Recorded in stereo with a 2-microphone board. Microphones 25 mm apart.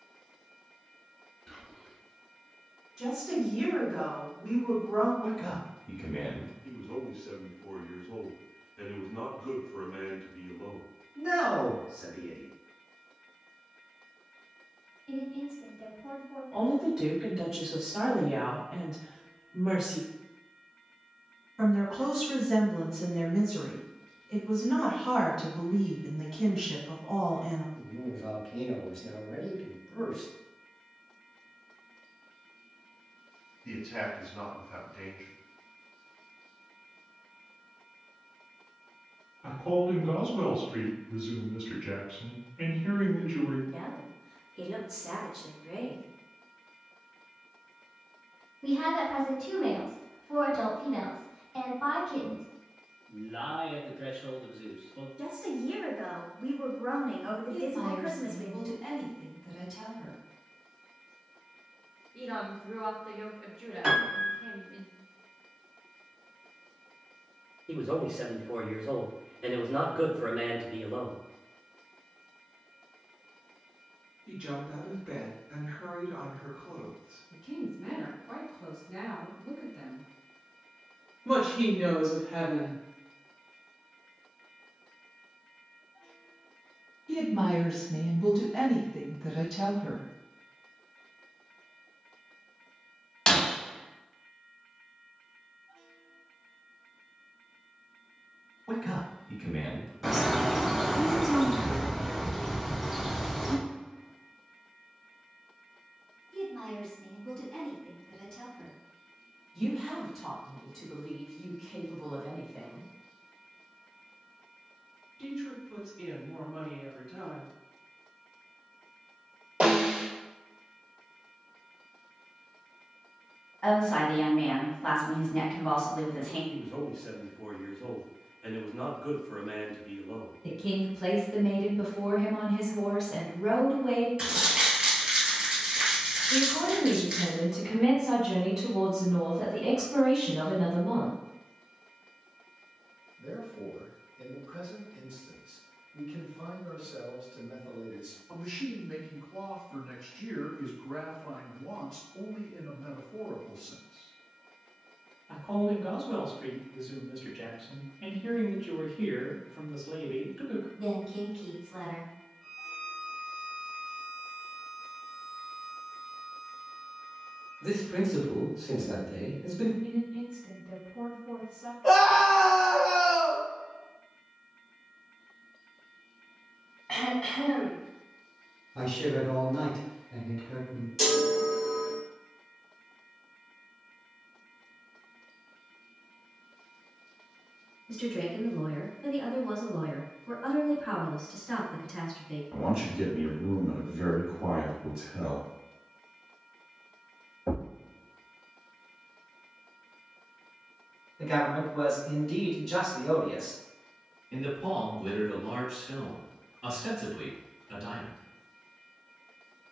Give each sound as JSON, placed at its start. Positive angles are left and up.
{"t": 1.5, "sound": "whispering", "side_deg": 20, "distance_m": 1.2}
{"t": 3.0, "sound": "a woman speaking", "side_deg": -25, "distance_m": 1.6}
{"t": 5.2, "sound": "a man speaking", "side_deg": 10, "distance_m": 1.4}
{"t": 6.6, "sound": "a man speaking", "side_deg": 20, "distance_m": 1.0}
{"t": 11.2, "sound": "a man speaking", "side_deg": -40, "distance_m": 1.9}
{"t": 15.1, "sound": "a woman speaking", "side_deg": -30, "distance_m": 1.0}
{"t": 16.5, "sound": "a woman speaking", "side_deg": -20, "distance_m": 0.9}
{"t": 21.6, "sound": "a woman speaking", "side_deg": -5, "distance_m": 1.6}
{"t": 27.7, "sound": "a man speaking", "side_deg": 25, "distance_m": 1.1}
{"t": 33.6, "sound": "a man speaking", "side_deg": 15, "distance_m": 1.6}
{"t": 39.4, "sound": "a man speaking", "side_deg": -30, "distance_m": 2.0}
{"t": 43.7, "sound": "a woman speaking", "side_deg": -15, "distance_m": 1.3}
{"t": 48.6, "sound": "a woman speaking", "side_deg": -5, "distance_m": 1.8}
{"t": 53.1, "sound": "a man speaking", "side_deg": -45, "distance_m": 1.5}
{"t": 55.2, "sound": "a woman speaking", "side_deg": -45, "distance_m": 1.8}
{"t": 57.5, "sound": "a woman speaking", "side_deg": -20, "distance_m": 1.5}
{"t": 62.1, "sound": "a woman speaking", "side_deg": -5, "distance_m": 1.5}
{"t": 63.8, "sound": "a piano", "side_deg": -35, "distance_m": 1.0}
{"t": 67.7, "sound": "a man speaking", "side_deg": -25, "distance_m": 1.6}
{"t": 74.3, "sound": "a woman speaking", "side_deg": -40, "distance_m": 1.6}
{"t": 77.3, "sound": "a woman speaking", "side_deg": -15, "distance_m": 1.0}
{"t": 81.2, "sound": "a woman speaking", "side_deg": -15, "distance_m": 1.3}
{"t": 87.1, "sound": "a woman speaking", "side_deg": 0, "distance_m": 1.3}
{"t": 93.3, "sound": "breaking glass", "side_deg": 30, "distance_m": 0.5}
{"t": 98.7, "sound": "a man speaking", "side_deg": -15, "distance_m": 1.0}
{"t": 100.0, "sound": "a bird", "side_deg": -5, "distance_m": 0.6}
{"t": 106.3, "sound": "a woman speaking", "side_deg": 30, "distance_m": 1.5}
{"t": 109.5, "sound": "a woman speaking", "side_deg": 5, "distance_m": 1.3}
{"t": 115.2, "sound": "a woman speaking", "side_deg": -25, "distance_m": 1.5}
{"t": 119.6, "sound": "a snare drum", "side_deg": -55, "distance_m": 1.4}
{"t": 123.6, "sound": "a woman speaking", "side_deg": 25, "distance_m": 1.1}
{"t": 126.5, "sound": "a man speaking", "side_deg": 5, "distance_m": 1.1}
{"t": 130.4, "sound": "a woman speaking", "side_deg": 0, "distance_m": 0.9}
{"t": 134.2, "sound": "crumpling", "side_deg": -40, "distance_m": 0.9}
{"t": 136.3, "sound": "a woman speaking", "side_deg": -15, "distance_m": 1.3}
{"t": 143.2, "sound": "a man speaking", "side_deg": -50, "distance_m": 1.9}
{"t": 148.3, "sound": "a man speaking", "side_deg": 10, "distance_m": 1.2}
{"t": 155.3, "sound": "a man speaking", "side_deg": -5, "distance_m": 1.0}
{"t": 160.8, "sound": "a woman speaking", "side_deg": -10, "distance_m": 1.6}
{"t": 162.4, "sound": "a violin", "side_deg": 5, "distance_m": 0.7}
{"t": 167.6, "sound": "a man speaking", "side_deg": -10, "distance_m": 1.0}
{"t": 169.8, "sound": "a woman speaking", "side_deg": -50, "distance_m": 2.0}
{"t": 171.8, "sound": "a scream", "side_deg": -5, "distance_m": 1.6}
{"t": 176.9, "sound": "throat clearing", "side_deg": 30, "distance_m": 1.3}
{"t": 178.8, "sound": "a man speaking", "side_deg": 25, "distance_m": 1.9}
{"t": 181.0, "sound": "a chime", "side_deg": -10, "distance_m": 1.3}
{"t": 187.9, "sound": "a woman speaking", "side_deg": 10, "distance_m": 1.5}
{"t": 192.5, "sound": "a man speaking", "side_deg": -35, "distance_m": 1.6}
{"t": 197.5, "sound": "a thud", "side_deg": -65, "distance_m": 1.1}
{"t": 201.2, "sound": "a man speaking", "side_deg": 5, "distance_m": 1.7}
{"t": 204.3, "sound": "a man speaking", "side_deg": -35, "distance_m": 1.9}